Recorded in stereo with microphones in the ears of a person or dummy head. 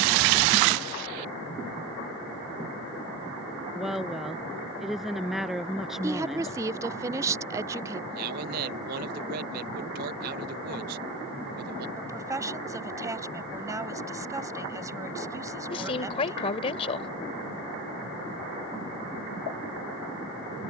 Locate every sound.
3.8 s a woman speaking: centre (ahead or behind)
6.0 s a woman speaking: 15° right (ahead or behind)
8.1 s a man speaking: 55° right (ahead or behind)
12.0 s a woman speaking: 15° right (ahead or behind)
15.7 s a woman speaking: 30° left (ahead or behind)